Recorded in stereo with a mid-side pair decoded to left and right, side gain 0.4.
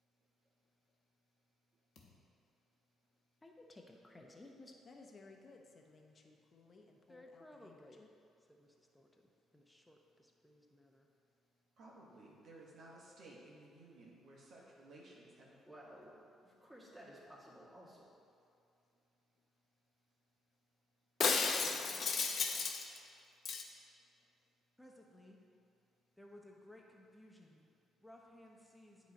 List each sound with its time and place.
1.9 s a thud: 70° left, 0.9 m
3.4 s a woman speaking: 20° left, 0.7 m
4.8 s a woman speaking: 45° left, 0.8 m
7.1 s a woman speaking: 5° left, 0.7 m
11.8 s a woman speaking: 65° right, 1.3 m
15.7 s a man speaking: 15° right, 1.8 m
21.2 s breaking glass: 55° left, 0.6 m
24.8 s a woman speaking: straight ahead, 1.0 m